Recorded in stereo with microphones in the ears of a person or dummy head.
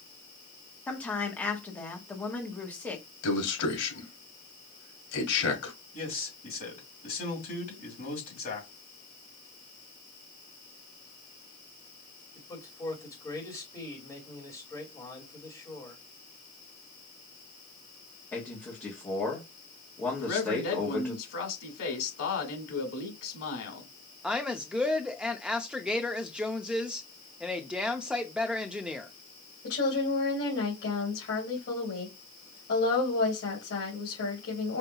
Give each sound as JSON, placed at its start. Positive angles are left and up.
{"t": 0.9, "sound": "a woman speaking", "side_deg": 15, "distance_m": 1.2}
{"t": 3.2, "sound": "a man speaking", "side_deg": 85, "distance_m": 3.0}
{"t": 5.9, "sound": "a man speaking", "side_deg": 50, "distance_m": 2.5}
{"t": 12.3, "sound": "a man speaking", "side_deg": 20, "distance_m": 1.8}
{"t": 18.3, "sound": "a man speaking", "side_deg": 20, "distance_m": 1.2}
{"t": 20.2, "sound": "a man speaking", "side_deg": 80, "distance_m": 2.0}
{"t": 24.2, "sound": "a woman speaking", "side_deg": 0, "distance_m": 0.5}
{"t": 29.6, "sound": "a woman speaking", "side_deg": 85, "distance_m": 2.5}